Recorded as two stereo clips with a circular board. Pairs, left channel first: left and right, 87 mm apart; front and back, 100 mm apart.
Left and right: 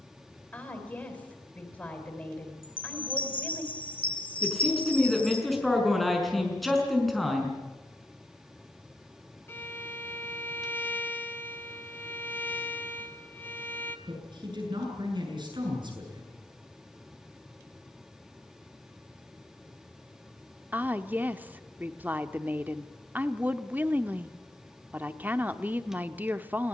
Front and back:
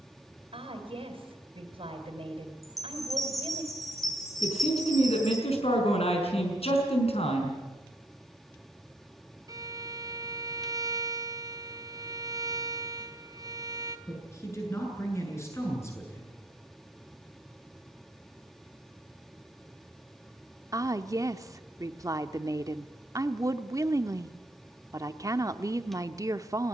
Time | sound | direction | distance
0.5 | a woman speaking | 160° left | 3.5 m
2.6 | a chime | 90° left | 4 m
4.4 | a man speaking | straight ahead | 5.5 m
9.5 | a violin | 145° left | 1.4 m
14.1 | a woman speaking | 65° right | 9 m
20.7 | a woman speaking | 150° right | 0.9 m